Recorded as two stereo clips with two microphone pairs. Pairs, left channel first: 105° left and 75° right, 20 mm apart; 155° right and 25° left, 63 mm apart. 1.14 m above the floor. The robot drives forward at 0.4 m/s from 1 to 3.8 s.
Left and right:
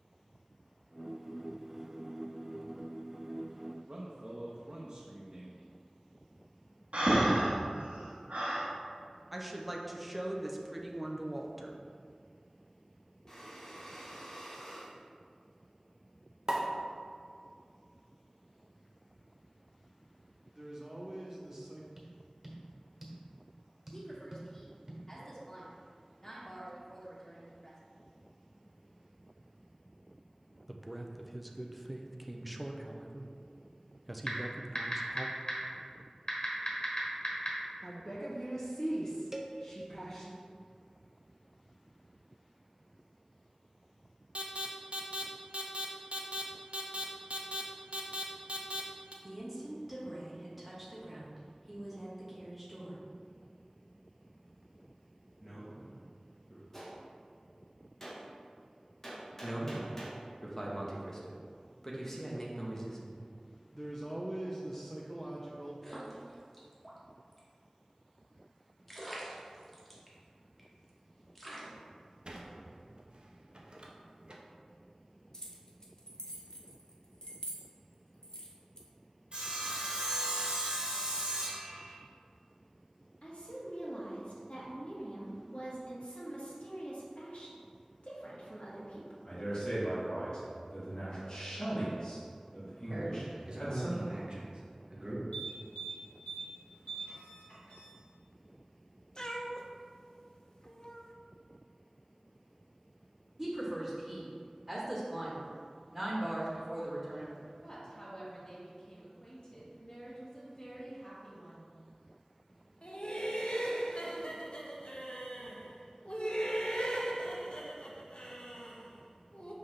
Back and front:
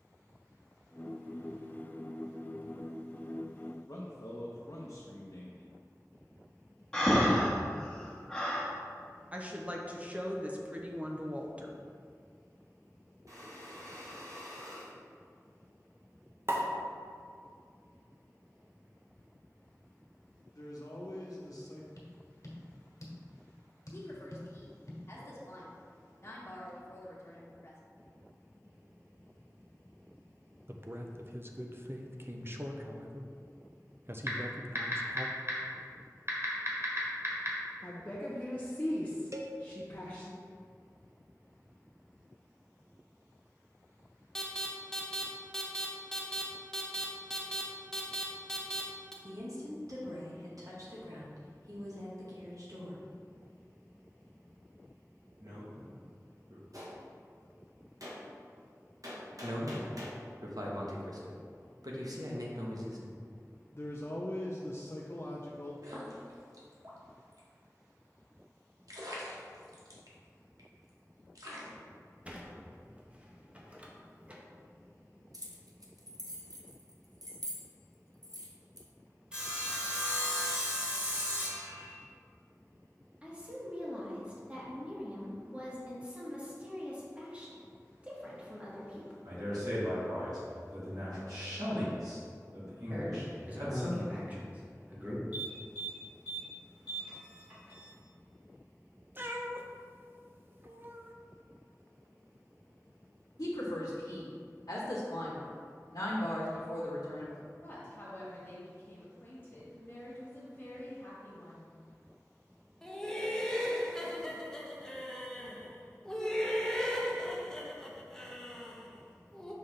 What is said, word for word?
Run, fellow, run, screamed Amy. I should like to show this pretty one to Walter. There's always the psyche. He prefers to eat, as does wine. Nine borrowed before the return of the rest. The breath of his good faith came short, however, as he recognized how... I beg of you to cease, she passioned. The instant Debray had touched the ground, he was at the carriage door. No. No, replied Monte Cristo. But you see, I make no resistance. There is always the psychological...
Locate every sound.
3.9 s a man speaking: 125° right, 0.7 m
6.9 s breathing: 75° right, 1.2 m
9.3 s a woman speaking: 5° right, 0.6 m
13.3 s breathing: 45° left, 1.1 m
16.5 s a pop: 25° right, 0.7 m
20.5 s a man speaking: 140° right, 1.0 m
22.0 s tapping: 145° right, 1.3 m
23.9 s a woman speaking: 160° left, 1.6 m
30.7 s a man speaking: 10° left, 0.5 m
34.3 s typing on a keyboard: 60° left, 1.3 m
37.8 s a woman speaking: 155° left, 0.9 m
39.3 s a cowbell: 10° right, 0.6 m
44.4 s an alarm: 75° right, 0.7 m
49.2 s a woman speaking: 10° left, 1.8 m
55.4 s a man speaking: 25° left, 1.4 m
56.7 s a gunshot: 30° left, 1.4 m
59.4 s a man speaking: 30° left, 1.1 m
63.8 s a man speaking: straight behind, 0.6 m
65.8 s a splash: 15° left, 1.1 m
72.2 s a sliding door: 45° right, 0.7 m
75.3 s keys jangling: 45° left, 0.8 m
79.3 s sawing: 50° right, 1.9 m
83.2 s a woman speaking: 100° left, 1.6 m
89.2 s a man speaking: 45° left, 1.7 m
92.9 s a man speaking: 40° right, 1.5 m
95.3 s an alarm: 90° left, 2 m
99.2 s a cat meowing: 65° left, 0.5 m
103.4 s a woman speaking: 160° right, 1.2 m
107.6 s a woman speaking: 155° left, 1.7 m
112.8 s laughter: 125° left, 1.0 m